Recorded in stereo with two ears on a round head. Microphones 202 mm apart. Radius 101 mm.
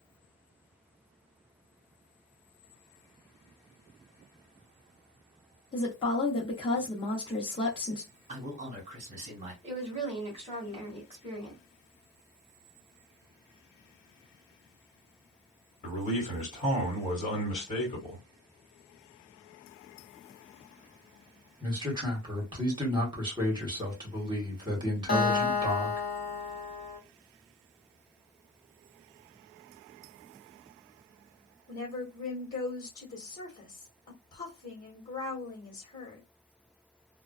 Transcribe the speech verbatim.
Does it follow that because the monster has slept since... I will honor Christmas in my... It was really an extraordinary experience. The relief in his tone was unmistakable. Mister Trapper, please do not persuade yourself to believe that the intelligent dog... Whenever Grim goes to the surface, a puffing and growling is heard.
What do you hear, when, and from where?
5.7 s a woman speaking: 25° left (ahead or behind), 0.7 m
8.3 s a man speaking: 35° right (ahead or behind), 1.6 m
9.6 s a woman speaking: 25° right (ahead or behind), 1.3 m
15.8 s a man speaking: 35° left (ahead or behind), 1.9 m
21.6 s a man speaking: 20° right (ahead or behind), 1.1 m
25.1 s a guitar: 45° left (ahead or behind), 1.7 m
31.7 s a woman speaking: 40° left (ahead or behind), 1.4 m